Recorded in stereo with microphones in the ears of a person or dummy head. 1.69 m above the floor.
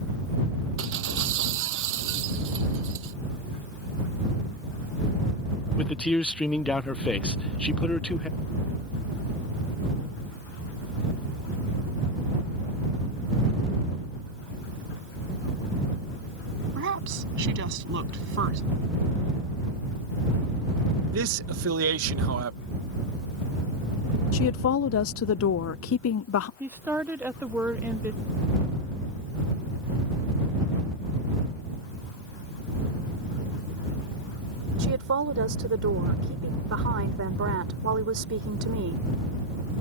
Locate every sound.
0.8 s breaking glass: 70° right (ahead or behind)
5.8 s a man speaking: centre (ahead or behind)
16.8 s a woman speaking: 65° right (ahead or behind)
21.1 s a man speaking: 75° right (ahead or behind)
24.3 s a woman speaking: 85° left
26.6 s a woman speaking: 10° right (ahead or behind)
34.8 s a woman speaking: 75° right (ahead or behind)